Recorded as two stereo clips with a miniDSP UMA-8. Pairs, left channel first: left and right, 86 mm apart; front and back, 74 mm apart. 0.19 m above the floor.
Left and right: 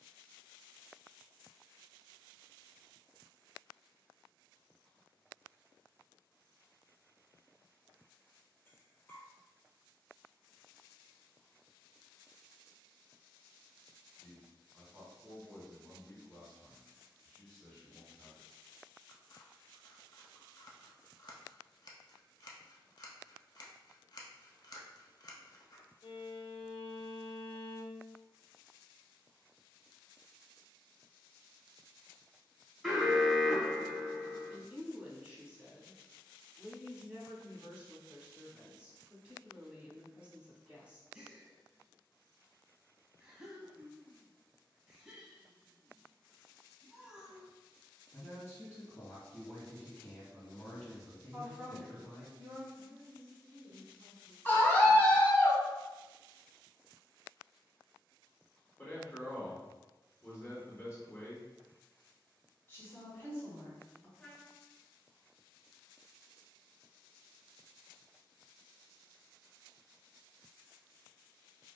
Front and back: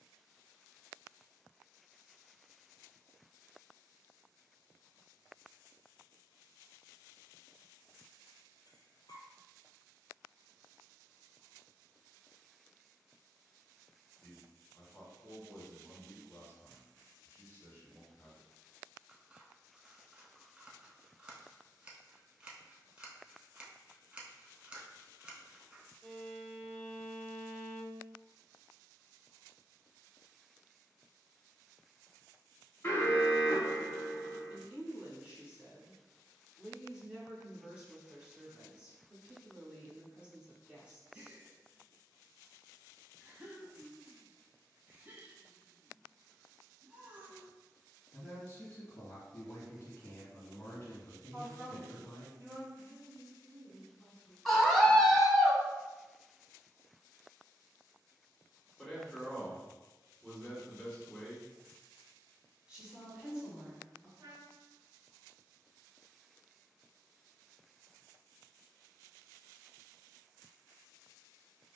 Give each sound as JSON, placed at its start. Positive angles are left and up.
{"t": 8.7, "sound": "breathing", "azimuth_deg": 25, "distance_m": 0.8}
{"t": 14.2, "sound": "a man speaking", "azimuth_deg": 20, "distance_m": 1.8}
{"t": 19.1, "sound": "scissors", "azimuth_deg": 110, "distance_m": 0.6}
{"t": 26.0, "sound": "a violin", "azimuth_deg": 75, "distance_m": 0.8}
{"t": 32.8, "sound": "an alarm", "azimuth_deg": 0, "distance_m": 0.7}
{"t": 34.5, "sound": "a woman speaking", "azimuth_deg": -135, "distance_m": 1.1}
{"t": 41.1, "sound": "a gasp", "azimuth_deg": -160, "distance_m": 0.7}
{"t": 48.1, "sound": "a man speaking", "azimuth_deg": 40, "distance_m": 1.9}
{"t": 51.3, "sound": "a woman speaking", "azimuth_deg": -145, "distance_m": 1.9}
{"t": 52.7, "sound": "a woman speaking", "azimuth_deg": -85, "distance_m": 1.0}
{"t": 54.5, "sound": "a scream", "azimuth_deg": 80, "distance_m": 1.0}
{"t": 58.8, "sound": "a man speaking", "azimuth_deg": 85, "distance_m": 1.8}
{"t": 62.7, "sound": "a woman speaking", "azimuth_deg": 115, "distance_m": 1.6}
{"t": 64.2, "sound": "a trumpet", "azimuth_deg": 165, "distance_m": 0.9}